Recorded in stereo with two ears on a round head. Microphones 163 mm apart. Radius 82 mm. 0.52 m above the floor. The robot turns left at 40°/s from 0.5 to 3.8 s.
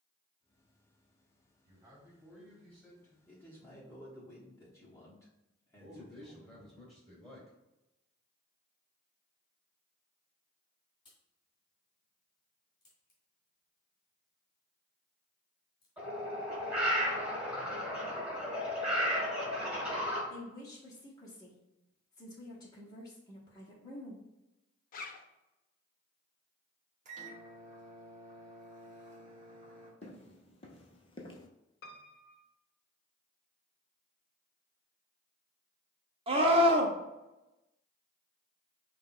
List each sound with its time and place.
1.6 s a man speaking: 130° right, 1.7 m; by 3.2 s 170° left, 1.7 m
3.3 s a man speaking: 5° left (ahead or behind), 1.2 m; by 6.8 s 15° left (ahead or behind), 1.2 m
5.8 s a man speaking: centre (ahead or behind), 2 m
11.1 s a crack: 25° left (ahead or behind), 2.5 m
16.0 s a bird: 5° right (ahead or behind), 1.8 m
20.3 s a woman speaking: 20° left (ahead or behind), 1.1 m
24.9 s a zipper: 50° left (ahead or behind), 0.5 m
27.1 s a microwave: 45° right (ahead or behind), 1.1 m
30.0 s footsteps: 35° left (ahead or behind), 1.3 m; by 31.5 s 25° left (ahead or behind), 0.6 m
31.8 s a piano: 55° left (ahead or behind), 0.6 m
36.3 s a scream: 35° right (ahead or behind), 0.8 m